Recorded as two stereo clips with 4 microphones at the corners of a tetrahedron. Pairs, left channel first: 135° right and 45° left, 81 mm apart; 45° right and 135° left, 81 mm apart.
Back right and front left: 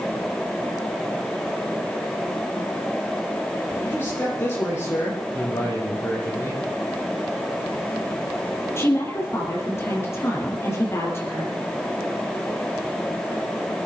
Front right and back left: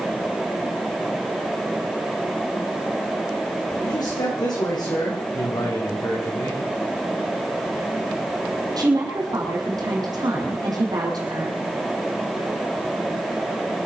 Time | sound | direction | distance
3.8 | a man speaking | 75° right | 7 m
8.8 | a woman speaking | 170° left | 4.5 m